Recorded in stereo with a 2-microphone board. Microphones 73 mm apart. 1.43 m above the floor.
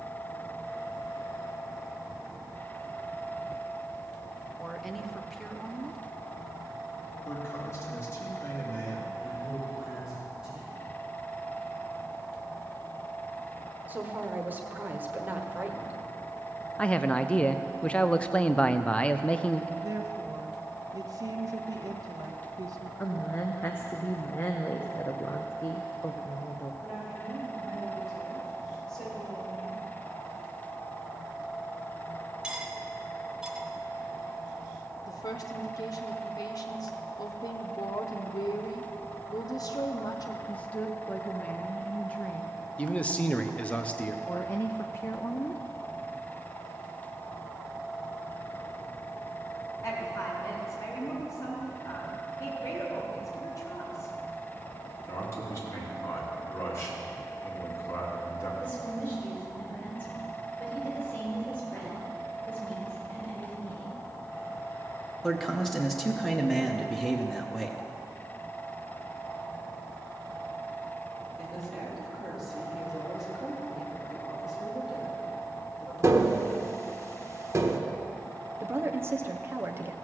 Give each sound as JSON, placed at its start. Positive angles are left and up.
{"t": 4.6, "sound": "a woman speaking", "side_deg": 0, "distance_m": 0.8}
{"t": 7.2, "sound": "a man speaking", "side_deg": 40, "distance_m": 3.0}
{"t": 9.2, "sound": "a man speaking", "side_deg": -10, "distance_m": 3.5}
{"t": 13.9, "sound": "a woman speaking", "side_deg": -25, "distance_m": 1.0}
{"t": 16.8, "sound": "a man speaking", "side_deg": 20, "distance_m": 0.5}
{"t": 19.8, "sound": "a woman speaking", "side_deg": -60, "distance_m": 1.1}
{"t": 23.0, "sound": "a woman speaking", "side_deg": 30, "distance_m": 0.6}
{"t": 26.8, "sound": "a woman speaking", "side_deg": 5, "distance_m": 5.5}
{"t": 32.4, "sound": "cutlery clinking", "side_deg": -10, "distance_m": 1.3}
{"t": 35.1, "sound": "a woman speaking", "side_deg": 65, "distance_m": 0.8}
{"t": 40.5, "sound": "a woman speaking", "side_deg": 20, "distance_m": 0.9}
{"t": 42.8, "sound": "a man speaking", "side_deg": 20, "distance_m": 0.8}
{"t": 44.3, "sound": "a woman speaking", "side_deg": 35, "distance_m": 0.5}
{"t": 49.8, "sound": "a woman speaking", "side_deg": 50, "distance_m": 4.0}
{"t": 55.1, "sound": "a man speaking", "side_deg": 40, "distance_m": 3.5}
{"t": 58.6, "sound": "a woman speaking", "side_deg": 25, "distance_m": 4.5}
{"t": 65.2, "sound": "a man speaking", "side_deg": 5, "distance_m": 0.8}
{"t": 71.4, "sound": "a woman speaking", "side_deg": -5, "distance_m": 3.5}
{"t": 76.0, "sound": "tapping", "side_deg": -45, "distance_m": 1.0}
{"t": 78.6, "sound": "a woman speaking", "side_deg": -35, "distance_m": 0.8}